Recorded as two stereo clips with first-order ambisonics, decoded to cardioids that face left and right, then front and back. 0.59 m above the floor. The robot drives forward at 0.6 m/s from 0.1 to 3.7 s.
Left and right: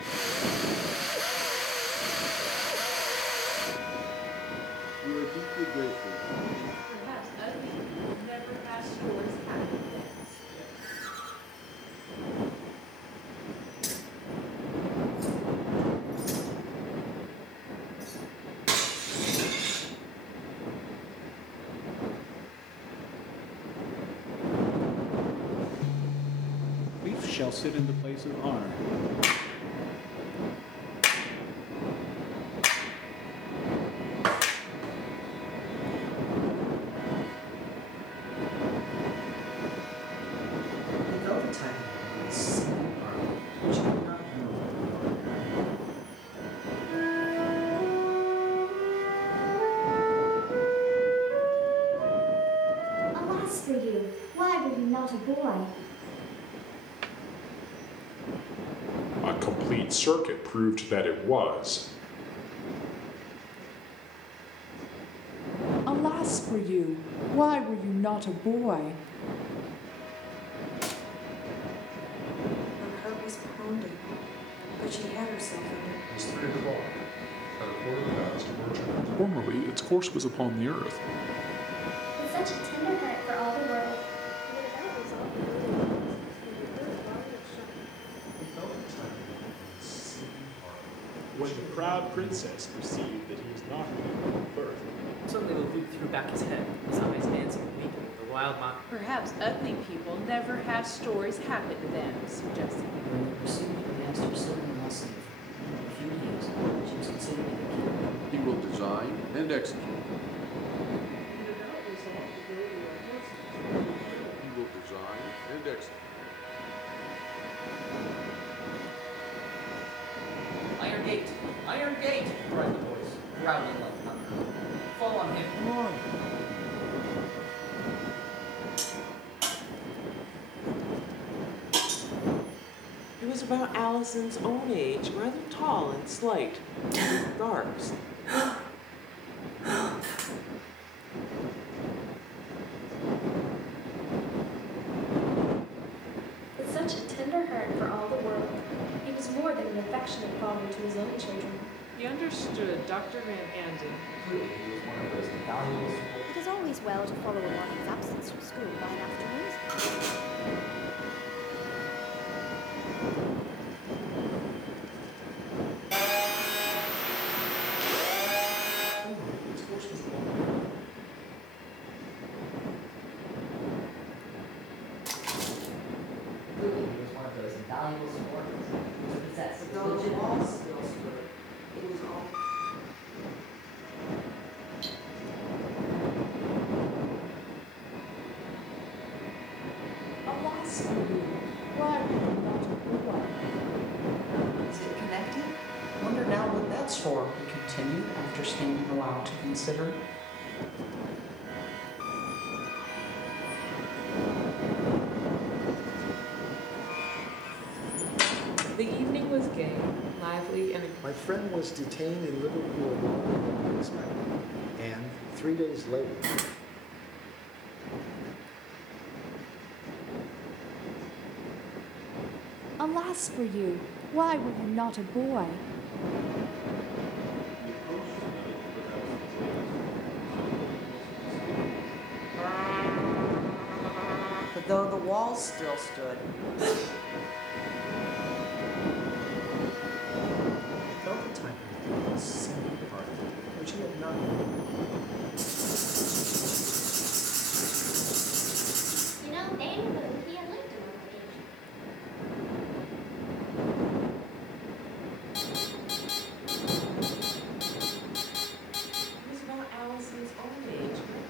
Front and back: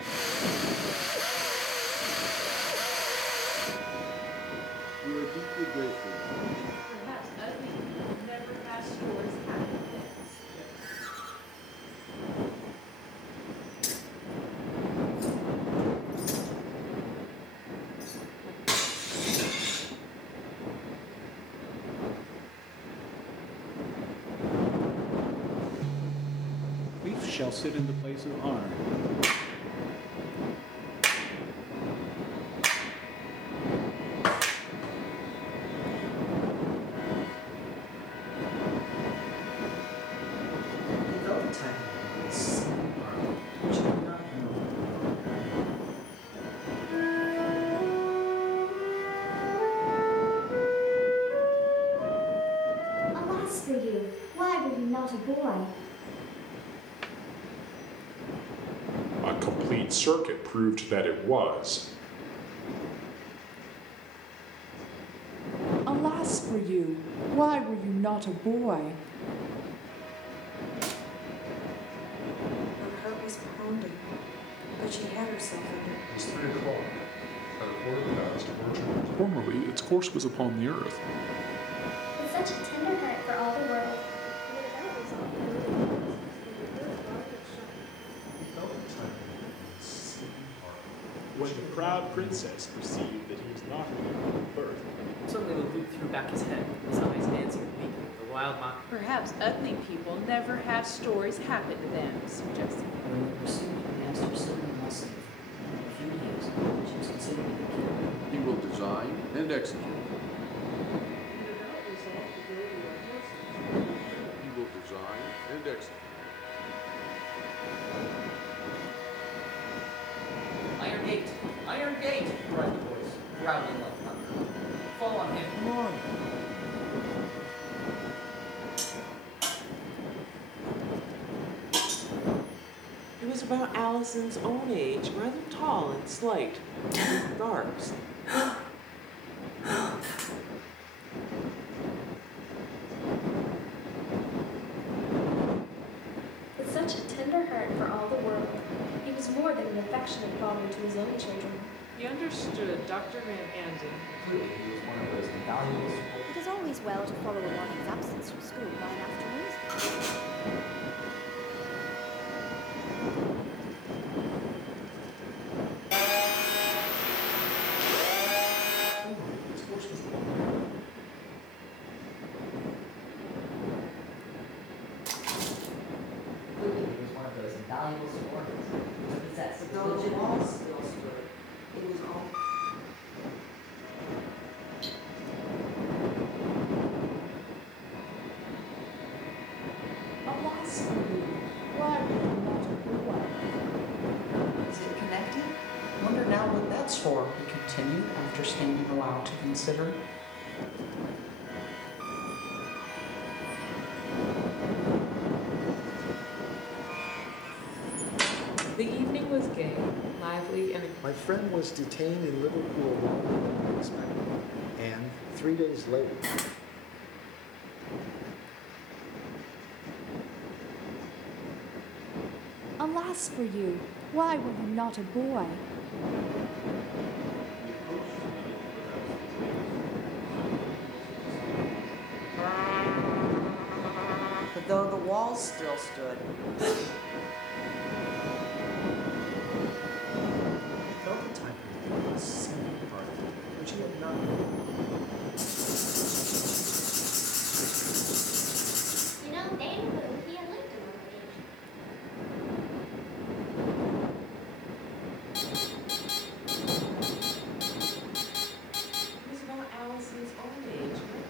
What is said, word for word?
We are deeply grateful. Perhaps ugly will never pass yours happy things. Beef shall sit in the place of honor. Alas for you, why were you not a boy? A complete circuit proved that it was. Alas for you, why were you not a boy? Her heart was pounding, but she had herself under. It was three o'clock. At a quarter past, a merchant. Formerly, its course was upon the earth. With such a tender heart for all the world. When the proud princess perceived that he was not her equal at birth. Suddenly Luke threw back his head, his eyes dancing and winking with a wild mock. Perhaps ugly people never have stories happen to them, suggested. When the pursuit advanced her silver muscle, in a few days, she was considered to be killed. He will design and execute. He will design and execute. Iron Gate! Iron Gate! Cried the voice, growling like thunder. Fall on him. Come on! He was about Allison's own age, rather tall and slight, with darks. With such a tender heart for all the world, he was more than an affectionate father to his own children. He understood Doctor Van Anden. Clearly, he was one of those invaluable supporters. It is always well to follow a morning's absence from school by an afternoon's. Clearly, he was one of those invaluable supporters who possessed the legit laws. It was all. Alas for you, why were you not a boy? Is it connected? Wonder now what that's for, he continued after standing a while to consider. The evening was gay, lively, and my friend was detained in Liverpool longer than I expected, and three days later. Alas for you, why were you not a boy? But though the walls still stood, which he had not known. You know, Danny knew he had lived in old age. It was about Allison's own age.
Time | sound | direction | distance
5.0 | a man speaking | 120° left | 0.9 m
6.9 | a woman speaking | 75° right | 7.5 m
10.8 | a ringtone | 90° right | 6.5 m
13.8 | keys jangling | straight ahead | 6.5 m
18.7 | breaking glass | 90° right | 5.5 m
25.6 | a phone buzzing | 115° left | 0.5 m
27.0 | a man speaking | 105° left | 1.0 m
29.2 | a crack | 115° left | 2 m
34.2 | a door slam | 50° right | 5 m
41.1 | a man speaking | 100° right | 9.5 m
46.9 | a flute | 75° right | 7.5 m
53.1 | a woman speaking | 95° right | 7 m
57.0 | a cupboard door | 100° right | 0.5 m
59.2 | a man speaking | 145° left | 1.8 m
65.9 | a woman speaking | 135° left | 1.2 m
70.8 | a gunshot | 170° left | 1.5 m
72.8 | a woman speaking | 30° left | 2.5 m
76.1 | a man speaking | 50° right | 4 m
79.2 | a man speaking | 175° right | 0.6 m
82.2 | a woman speaking | 25° right | 4 m
84.5 | a woman speaking | 105° left | 1.4 m
88.4 | a man speaking | 20° left | 4 m
91.3 | a man speaking | 40° right | 1.7 m
95.3 | a man speaking | 100° right | 2 m
98.9 | a woman speaking | 5° left | 1.5 m
103.1 | a man speaking | 130° right | 8.5 m
108.3 | a man speaking | 120° right | 1.3 m
111.3 | a woman speaking | 120° right | 9 m
114.4 | a man speaking | 55° left | 1.4 m
120.8 | a man speaking | 100° right | 4.5 m
125.6 | a man speaking | 25° right | 1.0 m
128.8 | a crack | 120° right | 9.5 m
133.2 | a woman speaking | 135° left | 1.4 m
136.9 | a gasp | 50° right | 2 m
140.0 | a camera shutter | 85° right | 3.5 m
146.6 | a woman speaking | 30° right | 3.5 m
152.0 | a woman speaking | 120° right | 1.7 m
154.2 | a man speaking | 20° left | 5 m
156.3 | a woman speaking | 105° left | 0.9 m
159.7 | tape being pulled | 95° right | 8.5 m
165.9 | a phone buzzing | 5° right | 4 m
169.0 | a man speaking | 45° right | 6.5 m
175.1 | a splash | 170° right | 1.9 m
176.6 | a man speaking | 55° right | 3.5 m
179.6 | a woman speaking | 5° left | 5 m
182.3 | a squeak | 45° left | 1.3 m
184.8 | cutlery clinking | 105° right | 8 m
190.3 | a woman speaking | 125° left | 2.5 m
194.7 | a woman speaking | 30° right | 3.5 m
196.0 | a woman speaking | 5° right | 3 m
202.0 | a squeak | 100° left | 1.1 m
208.7 | a woman speaking | 55° right | 2 m
211.0 | a man speaking | straight ahead | 1.4 m
216.2 | a camera shutter | 80° right | 1.9 m
222.8 | a woman speaking | 140° right | 0.7 m
227.6 | a man speaking | 125° right | 6.5 m
232.4 | a trumpet | straight ahead | 1.4 m
234.6 | a woman speaking | 165° left | 0.9 m
236.6 | a sneeze | 105° right | 9.5 m
240.9 | a man speaking | 165° right | 2 m
245.4 | writing | 55° right | 4 m
249.2 | a woman speaking | 125° right | 5 m
255.3 | an alarm | 35° left | 3.5 m
259.2 | a woman speaking | 95° right | 4 m